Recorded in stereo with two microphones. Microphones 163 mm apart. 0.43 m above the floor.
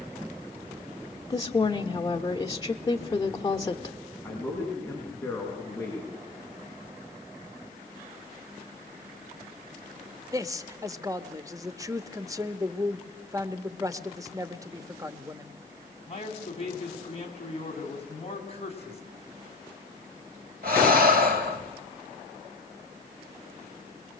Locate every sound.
1.3 s a woman speaking: 20° left (ahead or behind), 1.0 m
4.2 s a man speaking: 15° left (ahead or behind), 5 m
10.3 s a man speaking: 20° right (ahead or behind), 1.0 m
16.1 s a man speaking: 40° left (ahead or behind), 4 m
20.6 s breathing: 65° right (ahead or behind), 2.5 m